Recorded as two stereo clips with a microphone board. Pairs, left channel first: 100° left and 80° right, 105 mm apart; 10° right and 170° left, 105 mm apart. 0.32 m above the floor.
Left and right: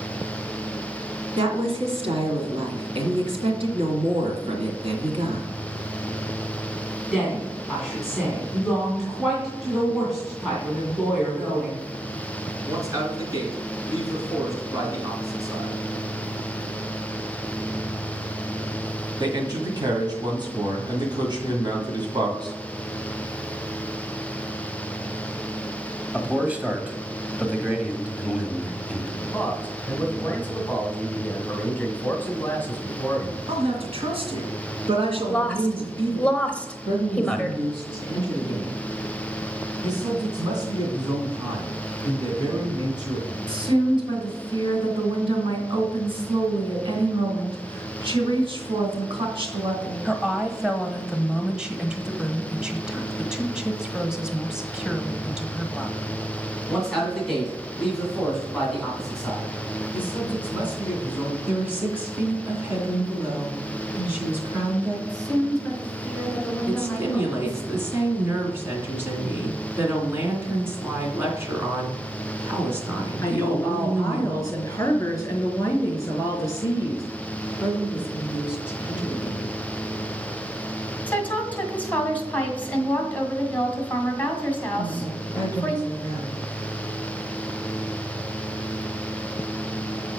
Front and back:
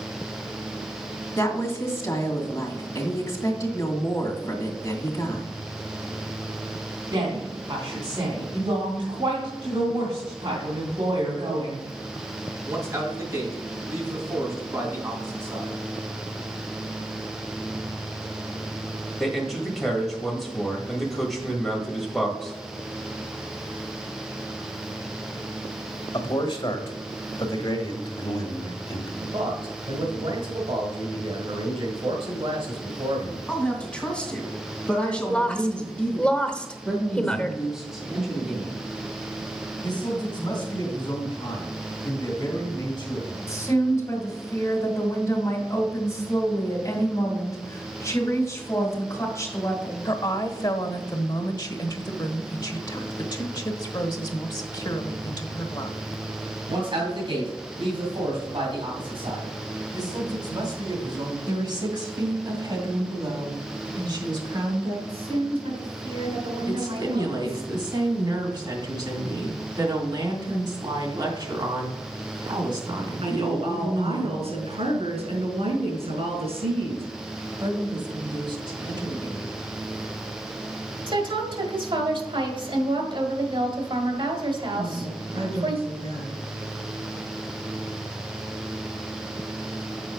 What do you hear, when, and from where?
1.4 s a woman speaking: 70° right, 2 m
7.1 s a woman speaking: 165° right, 2.5 m
12.7 s a man speaking: 135° right, 3.5 m
19.2 s a man speaking: 100° right, 1.8 m
26.1 s a man speaking: 5° right, 1.5 m
29.2 s a man speaking: 170° left, 1.5 m
33.5 s a woman speaking: 90° right, 2.5 m
35.3 s a woman speaking: 50° left, 0.8 m
36.9 s a woman speaking: 110° right, 2.5 m
39.8 s a man speaking: 50° right, 2.5 m
43.5 s a woman speaking: 70° right, 3 m
50.0 s a woman speaking: straight ahead, 1.3 m
56.7 s a man speaking: 175° right, 2.5 m
59.9 s a man speaking: 155° right, 3 m
61.5 s a woman speaking: 150° right, 3 m
65.1 s a woman speaking: 175° right, 4 m
66.7 s a woman speaking: 145° right, 2.5 m
73.2 s a woman speaking: 165° left, 4 m
77.6 s a woman speaking: 155° right, 1.9 m
81.1 s a woman speaking: 170° left, 2 m
84.8 s a woman speaking: 170° left, 4 m